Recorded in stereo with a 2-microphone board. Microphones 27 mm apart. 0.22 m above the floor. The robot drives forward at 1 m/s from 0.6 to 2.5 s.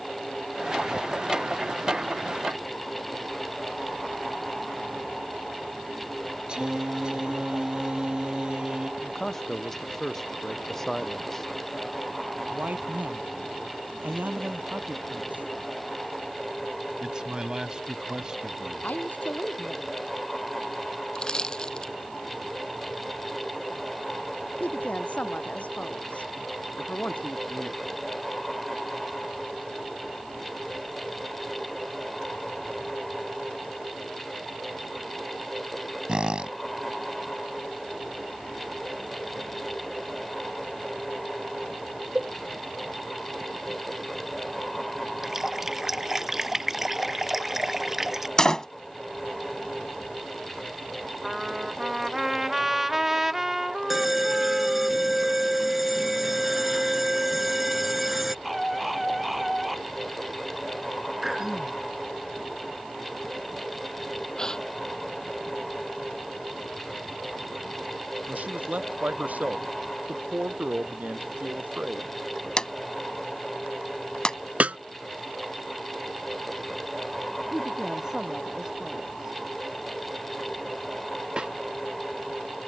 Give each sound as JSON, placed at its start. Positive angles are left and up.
{"t": 6.5, "sound": "singing", "side_deg": -40}
{"t": 9.0, "sound": "a man speaking", "side_deg": 10}
{"t": 12.5, "sound": "a man speaking", "side_deg": -80}
{"t": 17.0, "sound": "a man speaking", "side_deg": -30}
{"t": 18.8, "sound": "a woman speaking", "side_deg": 80}
{"t": 21.1, "sound": "crushing", "side_deg": 35}
{"t": 24.6, "sound": "a woman speaking", "side_deg": 55}
{"t": 26.8, "sound": "a man speaking", "side_deg": 65}
{"t": 36.1, "sound": "a squeak", "side_deg": -40}
{"t": 42.1, "sound": "a cowbell", "side_deg": -35}
{"t": 45.2, "sound": "a running tap", "side_deg": -15}
{"t": 48.4, "sound": "a door slam", "side_deg": 25}
{"t": 51.2, "sound": "a trumpet", "side_deg": -15}
{"t": 53.9, "sound": "an alarm", "side_deg": -10}
{"t": 58.5, "sound": "a scream", "side_deg": 0}
{"t": 61.2, "sound": "throat clearing", "side_deg": -15}
{"t": 64.4, "sound": "a gasp", "side_deg": 25}
{"t": 68.3, "sound": "a man speaking", "side_deg": -75}
{"t": 72.6, "sound": "a drawer", "side_deg": 30}
{"t": 74.6, "sound": "a snare drum", "side_deg": -75}
{"t": 77.5, "sound": "a woman speaking", "side_deg": -25}
{"t": 81.4, "sound": "a snare drum", "side_deg": -40}